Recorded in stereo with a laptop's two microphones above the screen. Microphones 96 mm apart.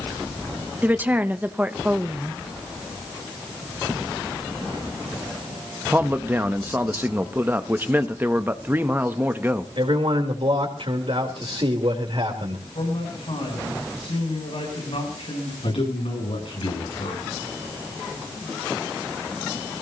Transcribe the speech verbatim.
The return of the portfolio. Tom looked down and saw the signal put up, which meant that there were but three miles more to go. Everyone in the block turned out to see what had happened. From that time, it seemed like an option. I didn't know what to do at first.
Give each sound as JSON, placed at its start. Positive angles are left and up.
{"t": 0.8, "sound": "a woman speaking", "side_deg": -15, "distance_m": 0.8}
{"t": 5.9, "sound": "a man speaking", "side_deg": -20, "distance_m": 0.8}
{"t": 9.8, "sound": "a man speaking", "side_deg": -70, "distance_m": 3.5}
{"t": 12.8, "sound": "a man speaking", "side_deg": 80, "distance_m": 8.0}
{"t": 15.6, "sound": "a man speaking", "side_deg": 80, "distance_m": 9.5}